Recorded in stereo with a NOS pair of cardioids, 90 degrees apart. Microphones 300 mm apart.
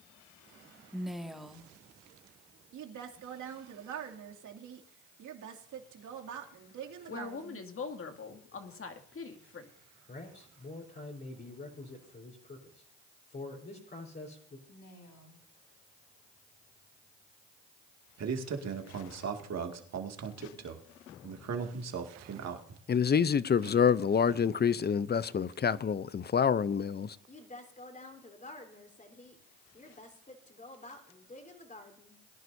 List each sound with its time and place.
0.9 s a woman speaking: straight ahead, 2 m
2.7 s a woman speaking: 70° right, 2.5 m
7.1 s a woman speaking: 45° left, 2.5 m
10.1 s a man speaking: 30° left, 4 m
14.7 s a woman speaking: 70° left, 9 m
18.2 s a man speaking: 55° right, 2.5 m
22.9 s a man speaking: 30° left, 0.7 m
27.3 s a woman speaking: 25° left, 3.5 m